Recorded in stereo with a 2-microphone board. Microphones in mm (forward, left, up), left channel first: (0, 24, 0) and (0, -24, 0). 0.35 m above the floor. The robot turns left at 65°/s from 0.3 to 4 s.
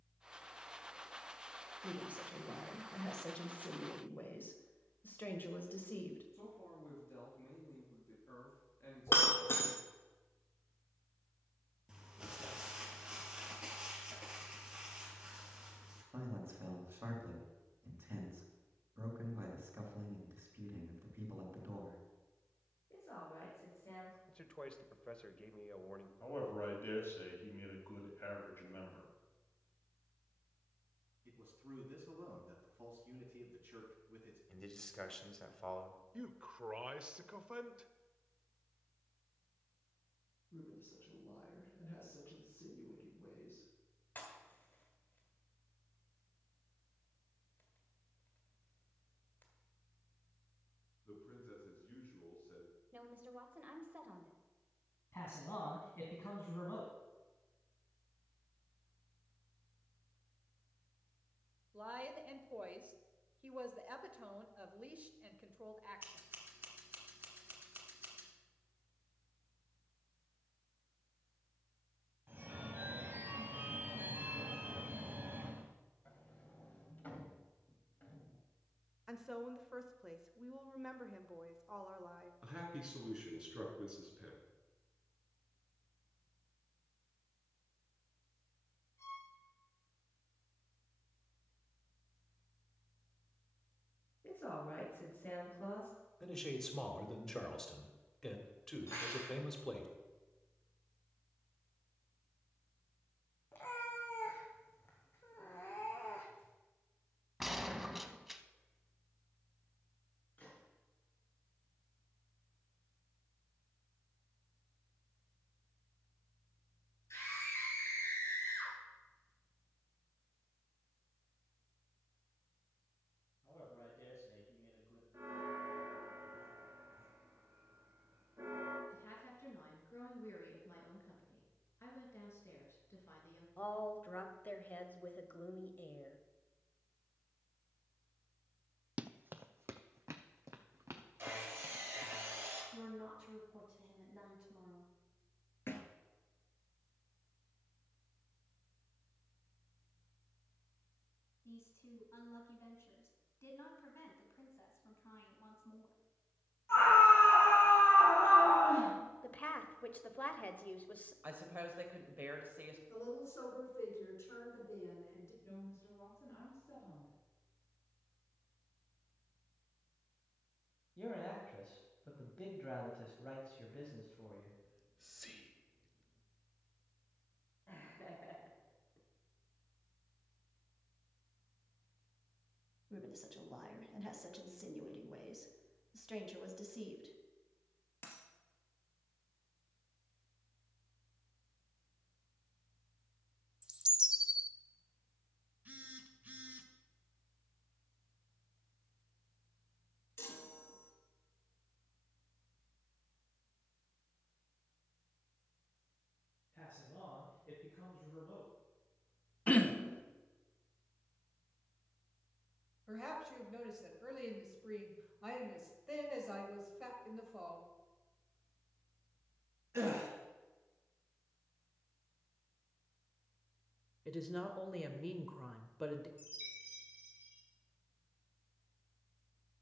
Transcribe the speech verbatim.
You know such a lie that has such insinuating ways. The stranger was deceived. So far, we've dealt mainly with the Earth and its orbit. Silence fell sharply, intense, broken by the scuffling and disputing of the people at the door. Once or twice the professor gave me a warning. However, I dare say he made a good average member. It was through this alone that the false unity of the Church with its... In the discussions that followed. You cry, sycophant! Reuben is such a liar and has such insinuating ways. The prince, as usual, said, "No, Mister Watson, I'm set on it." Passing on, it becomes remote. Lithe and poised, he was the epitome of leashed and controlled action. And so, in the first place, we will remember him, boys, all our lives. A happy solution struck Missus Pym. "It's all right," said Santa Claus. "And a shade smaller than Charleston. It, too, was a famous plate." However, I dare say he made a good... At half after nine, growing weary of my own company, I went downstairs to find the young... All dropped their heads with a gloomy air. "You're not to report to him at nine tomorrow." These two unlucky ventures did not prevent the princess from trying once more. The path which the Flatheads used was... I suppose they couldn't bear to see us... The little sober figure turned the bin and... Di no, Mister Watson, I'm set on it. You're an actress, but the big dramatist writes your business for you. See. Reuben is such a liar and has such insinuating ways. The stranger was deceived. Passing on, it becomes remote. Perhaps you have noticed that early in the spring, I am as thin as I was fat in the fall. It is not only a mean crime, but a...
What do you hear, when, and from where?
1.8 s a woman speaking: 120° right, 1.8 m; by 6.2 s 100° left, 1.8 m
6.3 s a man speaking: 65° left (ahead or behind), 6 m
9.1 s breaking glass: 55° left (ahead or behind), 1.9 m
11.9 s crumpling: 20° right (ahead or behind), 2.5 m
16.1 s a man speaking: 65° right (ahead or behind), 3 m
22.9 s a woman speaking: 75° left (ahead or behind), 6 m
24.3 s a man speaking: 20° left (ahead or behind), 1.0 m
26.2 s a man speaking: 55° left (ahead or behind), 2.5 m
31.2 s a man speaking: 50° right (ahead or behind), 3.5 m
34.5 s a man speaking: 15° left (ahead or behind), 1.5 m
36.1 s a man speaking: 20° right (ahead or behind), 0.8 m
40.5 s a woman speaking: 50° left (ahead or behind), 5 m
44.1 s a pop: 45° left (ahead or behind), 2 m
51.0 s a man speaking: 35° left (ahead or behind), 4.5 m
52.9 s a woman speaking: 40° right (ahead or behind), 1.5 m
55.1 s a man speaking: 65° left (ahead or behind), 3 m
61.7 s a woman speaking: 30° right (ahead or behind), 1.1 m
66.0 s scissors: 50° right (ahead or behind), 2 m
72.3 s a phone ringing: 50° right (ahead or behind), 1.1 m
76.0 s a sliding door: 40° left (ahead or behind), 1.9 m
79.1 s a woman speaking: 10° right (ahead or behind), 0.8 m
82.4 s a man speaking: 20° right (ahead or behind), 3.5 m
89.0 s a violin: 70° left (ahead or behind), 4.5 m
94.2 s a woman speaking: 40° left (ahead or behind), 5 m
96.2 s a man speaking: 10° left (ahead or behind), 1.7 m
98.9 s cutlery clinking: 65° left (ahead or behind), 7 m
103.5 s a cat meowing: 50° left (ahead or behind), 2.5 m
107.4 s a gunshot: 5° right (ahead or behind), 0.8 m
110.4 s a gunshot: 35° left (ahead or behind), 5.5 m
117.1 s a scream: 75° left (ahead or behind), 6 m
123.4 s a man speaking: 80° left, 6 m
125.1 s a bell: 75° right (ahead or behind), 3 m
128.9 s a woman speaking: 65° left (ahead or behind), 4.5 m
133.6 s a woman speaking: 40° left (ahead or behind), 1.2 m
139.0 s running footsteps: 30° right (ahead or behind), 0.5 m; by 142.2 s 75° right (ahead or behind), 2 m
141.2 s sawing: 55° right (ahead or behind), 4 m
142.7 s a woman speaking: 20° right (ahead or behind), 2.5 m
145.7 s a thud: 55° left (ahead or behind), 1.2 m
151.4 s a woman speaking: 70° left (ahead or behind), 3 m
156.7 s a scream: 55° left (ahead or behind), 7 m
159.2 s a woman speaking: 35° left (ahead or behind), 1.1 m
161.2 s a woman speaking: 45° right (ahead or behind), 1.7 m
162.9 s a woman speaking: 75° left (ahead or behind), 4.5 m
165.4 s a woman speaking: 70° left (ahead or behind), 5 m
171.0 s a man speaking: 25° left (ahead or behind), 2 m
174.6 s whispering: centre (ahead or behind), 1.6 m
177.7 s laughter: 40° left (ahead or behind), 4 m
182.9 s a woman speaking: 5° right (ahead or behind), 2 m
188.0 s a dropped coin: 55° left (ahead or behind), 2.5 m
193.6 s a bird: 20° right (ahead or behind), 0.5 m
195.7 s a phone buzzing: 35° right (ahead or behind), 1.0 m
200.2 s a chime: 65° left (ahead or behind), 1.5 m
206.5 s a man speaking: 45° left (ahead or behind), 6 m
209.5 s throat clearing: 35° left (ahead or behind), 1.0 m
212.9 s a woman speaking: 10° right (ahead or behind), 1.7 m
219.7 s a gasp: 75° right (ahead or behind), 2.5 m
224.1 s a woman speaking: 5° left (ahead or behind), 0.9 m
226.2 s a chime: 40° right (ahead or behind), 4 m